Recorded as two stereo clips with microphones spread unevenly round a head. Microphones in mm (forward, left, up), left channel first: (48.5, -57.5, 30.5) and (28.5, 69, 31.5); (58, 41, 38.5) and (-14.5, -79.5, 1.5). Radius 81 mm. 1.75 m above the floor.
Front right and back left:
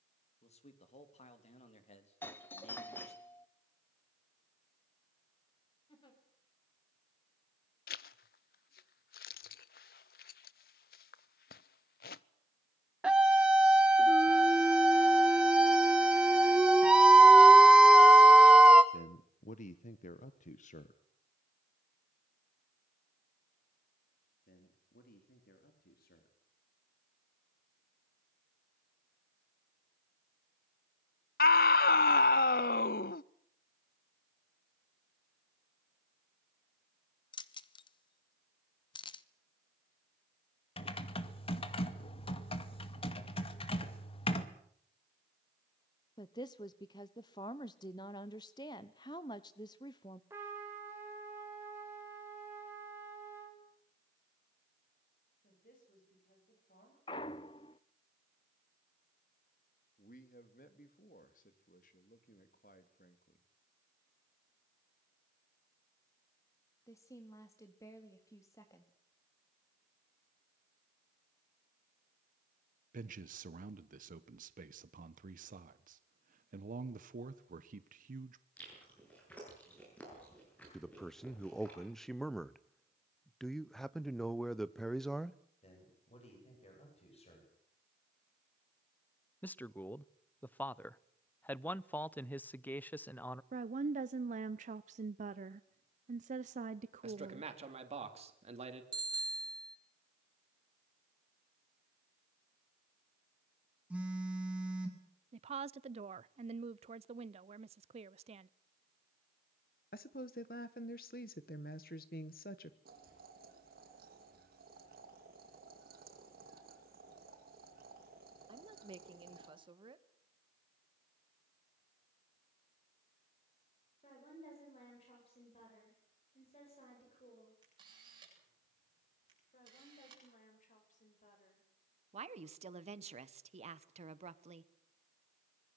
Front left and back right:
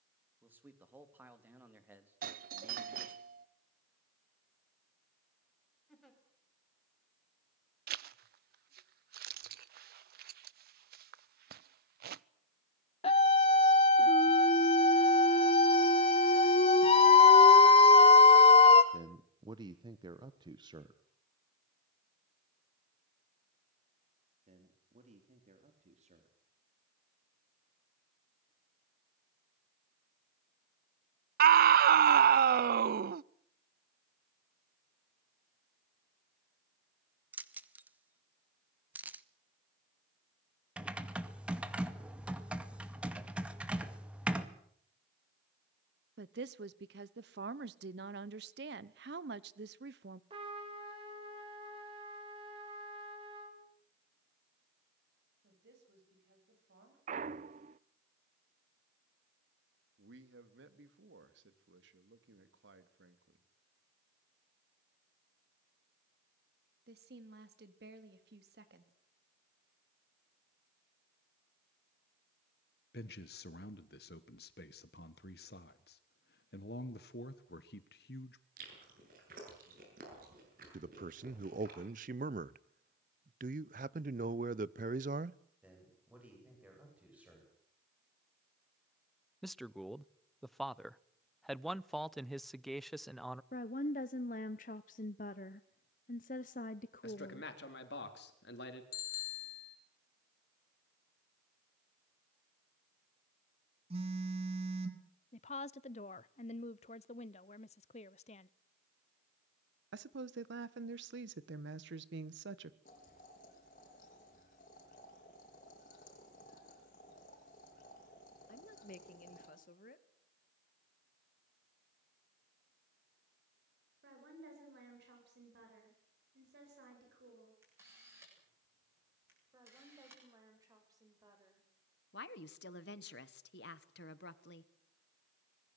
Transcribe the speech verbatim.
We'll sweep the whole pile down on their heads. Then what do you think they're up to, sir? Then what do you think they're up to, sir? Ow! But this was because the farmers did not understand how much this reform But this was because the farmers We have met before, said Felicia, looking at Clyde frankly. This scene lasted barely a few seconds. Benches surrounded this open space upon three sides, and along the fourth were heaped huge... To the person who opened, she murmured, "Do you happen to know where the Perrys are?" Then what do you think they're up to, sir? Mister Gould, the father, had one fault in his sagacious and honor... Fry one dozen lamb chops in butter, and set aside to cool. I struck a match on my box, and lighted... They paused at the door, and then moved towards the window where Missus Clear was standing. I suppose they laugh in their sleeves at their master's being such a... I'm not making any fuss over it. Fry one dozen lamb chops in butter, and set aside to cool. Fry one dozen lamb chops in butter. Why are you still a venturist? He asked her abruptly.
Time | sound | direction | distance
0.4 | a man speaking | 40° right | 3.5 m
2.2 | a doorbell | 160° right | 0.9 m
5.9 | a giggle | 25° right | 5.5 m
7.9 | a zipper | 95° right | 0.6 m
13.0 | a scream | 15° left | 1.0 m
18.9 | a man speaking | 55° right | 1.1 m
24.5 | a man speaking | 75° right | 3 m
31.4 | a scream | 95° right | 0.6 m
37.3 | keys jangling | 35° right | 1.1 m
40.8 | typing on a keyboard | 35° right | 2 m
46.2 | a woman speaking | 150° right | 1.0 m
50.3 | a trumpet | 175° left | 5 m
55.4 | a woman speaking | 120° right | 10 m
57.1 | a clunk | 110° right | 0.6 m
60.0 | a man speaking | 125° right | 2.5 m
66.9 | a woman speaking | 155° right | 2.5 m
72.9 | a man speaking | 75° left | 1.2 m
78.6 | chewing | 165° right | 8.5 m
80.7 | a man speaking | 170° right | 0.6 m
85.6 | a man speaking | 40° right | 10 m
89.4 | a man speaking | 10° right | 0.6 m
93.5 | a woman speaking | 75° left | 0.8 m
97.0 | a man speaking | 60° left | 3.5 m
98.9 | a bicycle bell | 40° left | 3.5 m
103.9 | a phone buzzing | straight behind | 3 m
105.3 | a woman speaking | 70° left | 0.6 m
109.9 | a woman speaking | 120° right | 1.3 m
112.8 | boiling | 100° left | 5.5 m
118.5 | a woman speaking | 50° left | 1.5 m
124.0 | a woman speaking | 135° right | 9 m
127.6 | a camera shutter | 165° left | 9.5 m
129.5 | a woman speaking | 50° right | 8 m
132.1 | a woman speaking | 60° left | 1.4 m